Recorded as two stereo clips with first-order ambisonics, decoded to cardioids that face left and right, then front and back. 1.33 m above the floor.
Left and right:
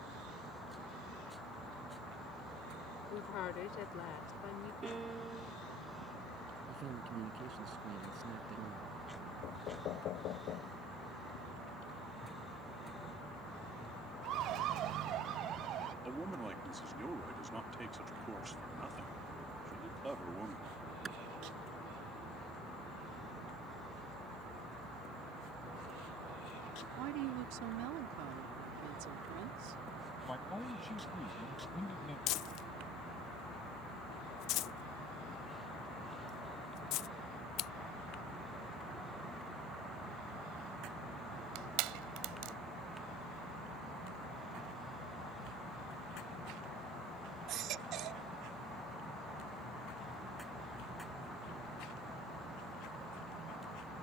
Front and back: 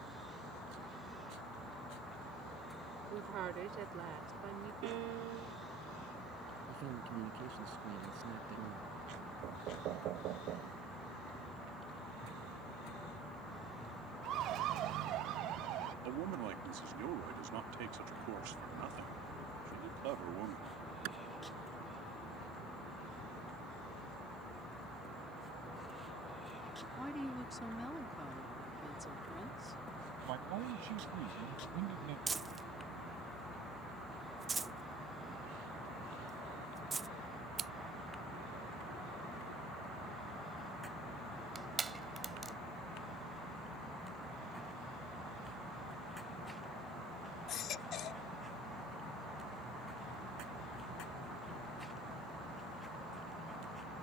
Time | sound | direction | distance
3.1 | a woman speaking | 135° left | ?
4.8 | a piano | 165° right | ?
6.7 | a man speaking | 145° right | ?
9.4 | knocking | 140° left | ?
14.2 | a siren | 135° right | ?
16.0 | a man speaking | 170° right | ?
21.1 | a clap | 165° right | ?
27.0 | a woman speaking | 90° right | ?
30.2 | a man speaking | 175° left | ?
32.3 | crumpling | 110° left | ?
37.6 | scissors | 120° left | ?
41.5 | crushing | 105° right | ?
47.5 | a baby crying | 50° right | ?